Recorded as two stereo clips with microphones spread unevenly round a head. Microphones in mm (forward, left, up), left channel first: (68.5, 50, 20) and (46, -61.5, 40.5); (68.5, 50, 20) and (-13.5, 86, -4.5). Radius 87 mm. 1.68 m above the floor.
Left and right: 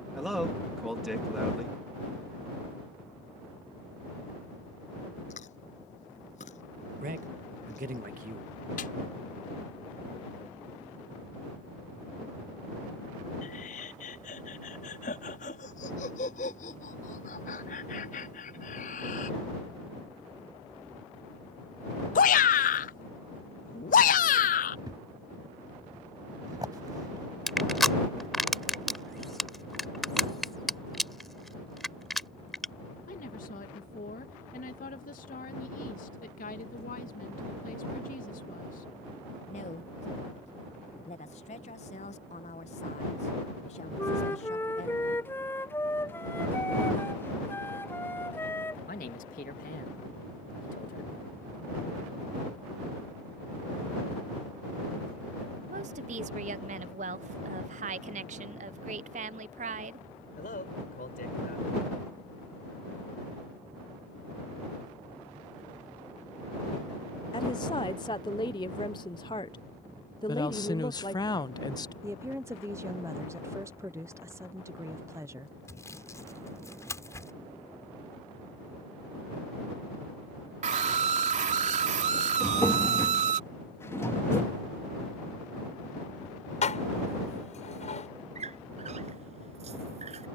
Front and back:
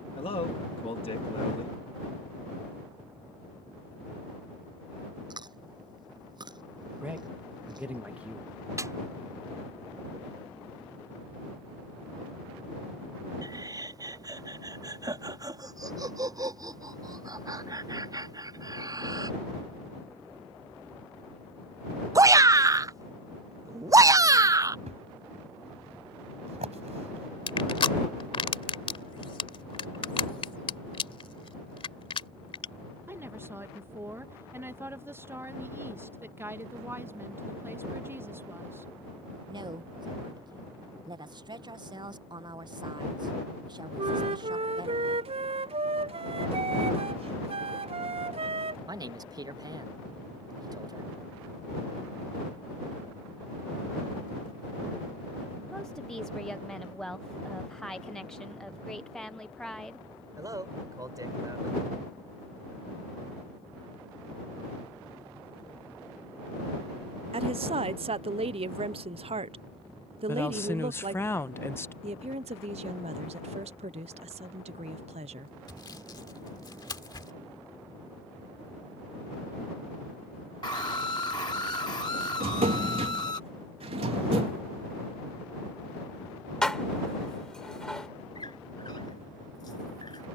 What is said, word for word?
Hello, called Dick loudly. Greg, I'm getting like you. Before, and I thought of the star in the east that guided the wise men to the place where Jesus was. No, Cleric. Let us stretch ourselves on our sides. We shall resist the shock better. My name is Peter Pan, I told her. Most of these were young men of wealth, of high connection, of great family pride. Hello, called Dick loudly. At his side sat the lady of Remsen's heart. The but Alcinous like frowned and st The appearance of these young mothers at first produced a sudden degree of pleasure.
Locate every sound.
0.1 s a man speaking: 15° right
5.3 s chewing: 115° left
7.0 s a man speaking: 115° right
8.8 s a snare drum: 100° left
13.4 s laughter: 110° left
22.1 s a shout: 95° left
24.9 s a thud: 165° right
27.5 s crushing: 10° right
33.1 s a woman speaking: 85° left
39.5 s a woman speaking: 120° left
44.0 s a flute: 155° left
48.9 s a man speaking: 110° left
55.7 s a woman speaking: 105° right
60.4 s a man speaking: 105° left
67.3 s a woman speaking: 145° left
70.3 s a woman speaking: 20° left
72.0 s a woman speaking: 175° right
75.7 s sawing: 10° left
80.6 s a scream: 90° right
82.4 s a drawer: 160° left
86.6 s dishes clattering: 55° left
88.3 s a squeak: 85° right